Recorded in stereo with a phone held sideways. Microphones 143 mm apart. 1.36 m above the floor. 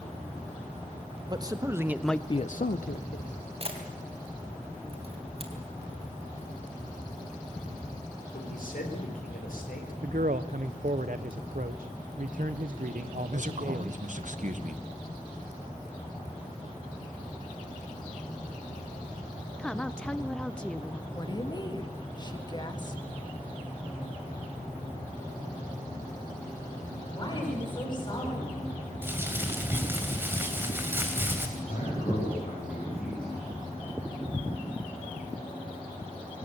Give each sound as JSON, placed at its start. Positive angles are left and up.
{"t": 1.3, "sound": "a man speaking", "side_deg": -30, "distance_m": 1.7}
{"t": 3.6, "sound": "a camera shutter", "side_deg": -45, "distance_m": 3.0}
{"t": 8.3, "sound": "a man speaking", "side_deg": 75, "distance_m": 4.5}
{"t": 10.0, "sound": "a man speaking", "side_deg": -70, "distance_m": 0.7}
{"t": 13.3, "sound": "a man speaking", "side_deg": -60, "distance_m": 1.0}
{"t": 19.6, "sound": "a woman speaking", "side_deg": 5, "distance_m": 0.6}
{"t": 21.1, "sound": "a woman speaking", "side_deg": 30, "distance_m": 1.8}
{"t": 27.1, "sound": "a woman speaking", "side_deg": 35, "distance_m": 8.0}
{"t": 29.0, "sound": "crumpling", "side_deg": -15, "distance_m": 3.0}
{"t": 31.6, "sound": "a man speaking", "side_deg": 75, "distance_m": 9.0}